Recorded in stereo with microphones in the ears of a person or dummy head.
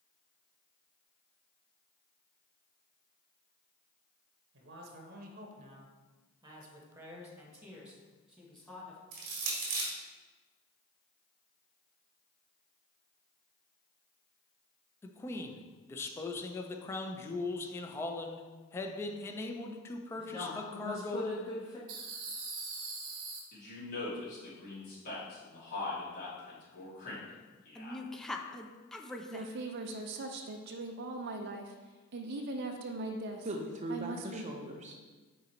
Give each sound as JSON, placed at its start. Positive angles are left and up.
{"t": 4.5, "sound": "a man speaking", "side_deg": -65, "distance_m": 1.0}
{"t": 9.1, "sound": "crushing", "side_deg": -55, "distance_m": 1.4}
{"t": 15.0, "sound": "a man speaking", "side_deg": 10, "distance_m": 0.7}
{"t": 20.2, "sound": "a woman speaking", "side_deg": 20, "distance_m": 1.3}
{"t": 21.9, "sound": "laughter", "side_deg": -35, "distance_m": 0.8}
{"t": 23.5, "sound": "a man speaking", "side_deg": 55, "distance_m": 3.0}
{"t": 27.8, "sound": "a woman speaking", "side_deg": 0, "distance_m": 0.5}
{"t": 29.3, "sound": "a woman speaking", "side_deg": -55, "distance_m": 0.6}
{"t": 33.4, "sound": "a woman speaking", "side_deg": -35, "distance_m": 0.5}